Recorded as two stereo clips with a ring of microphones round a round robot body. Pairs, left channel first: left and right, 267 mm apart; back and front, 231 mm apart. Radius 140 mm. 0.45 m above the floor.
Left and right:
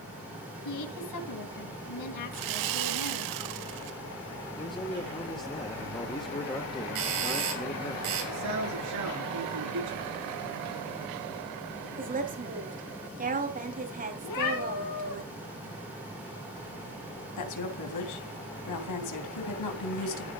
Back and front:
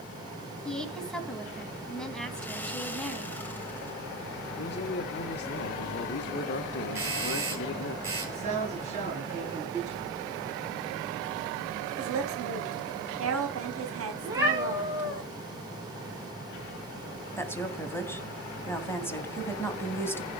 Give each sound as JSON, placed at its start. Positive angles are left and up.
{"t": 0.7, "sound": "a woman speaking", "azimuth_deg": 95, "distance_m": 3.0}
{"t": 2.3, "sound": "sawing", "azimuth_deg": -95, "distance_m": 0.7}
{"t": 4.6, "sound": "a man speaking", "azimuth_deg": 160, "distance_m": 1.0}
{"t": 7.0, "sound": "a doorbell", "azimuth_deg": -80, "distance_m": 7.5}
{"t": 8.3, "sound": "a man speaking", "azimuth_deg": -65, "distance_m": 8.5}
{"t": 12.0, "sound": "a woman speaking", "azimuth_deg": -30, "distance_m": 3.0}
{"t": 14.2, "sound": "a cat meowing", "azimuth_deg": 75, "distance_m": 4.5}
{"t": 17.4, "sound": "a woman speaking", "azimuth_deg": 100, "distance_m": 3.0}